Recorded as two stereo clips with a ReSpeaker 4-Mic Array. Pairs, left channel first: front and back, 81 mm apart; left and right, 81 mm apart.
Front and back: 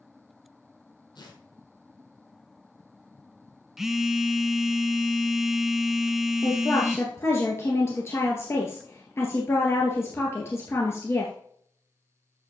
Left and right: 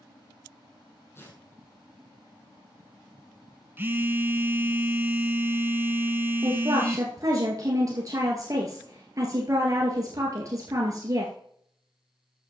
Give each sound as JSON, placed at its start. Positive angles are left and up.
{"t": 1.1, "sound": "tearing paper", "azimuth_deg": 30, "distance_m": 3.5}
{"t": 3.8, "sound": "a phone buzzing", "azimuth_deg": -100, "distance_m": 0.8}
{"t": 6.4, "sound": "a woman speaking", "azimuth_deg": -50, "distance_m": 2.5}